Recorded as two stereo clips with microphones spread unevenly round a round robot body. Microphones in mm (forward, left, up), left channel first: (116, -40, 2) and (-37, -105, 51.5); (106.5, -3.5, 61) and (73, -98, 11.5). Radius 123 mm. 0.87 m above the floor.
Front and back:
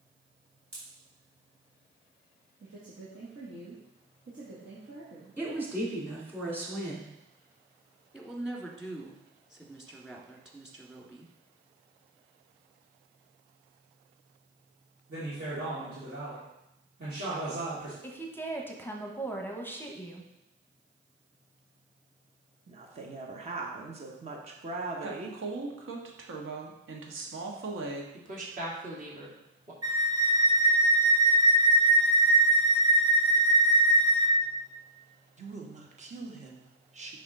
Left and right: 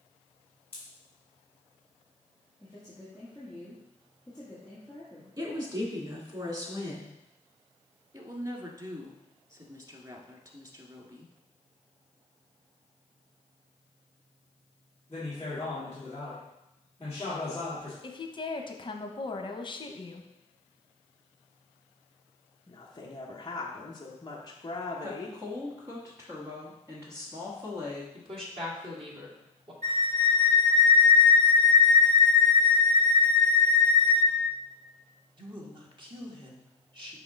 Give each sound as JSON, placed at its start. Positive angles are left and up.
{"t": 0.7, "sound": "a pop", "azimuth_deg": 150, "distance_m": 3.0}
{"t": 2.6, "sound": "a woman speaking", "azimuth_deg": 165, "distance_m": 1.3}
{"t": 5.4, "sound": "a woman speaking", "azimuth_deg": -75, "distance_m": 2.5}
{"t": 8.1, "sound": "a woman speaking", "azimuth_deg": -65, "distance_m": 2.0}
{"t": 15.1, "sound": "a man speaking", "azimuth_deg": 150, "distance_m": 2.0}
{"t": 18.0, "sound": "a woman speaking", "azimuth_deg": 20, "distance_m": 0.9}
{"t": 22.7, "sound": "a woman speaking", "azimuth_deg": 145, "distance_m": 0.9}
{"t": 25.0, "sound": "a woman speaking", "azimuth_deg": -170, "distance_m": 1.3}
{"t": 28.1, "sound": "a woman speaking", "azimuth_deg": -115, "distance_m": 2.5}
{"t": 29.8, "sound": "a flute", "azimuth_deg": -95, "distance_m": 2.5}
{"t": 35.4, "sound": "a woman speaking", "azimuth_deg": -105, "distance_m": 1.5}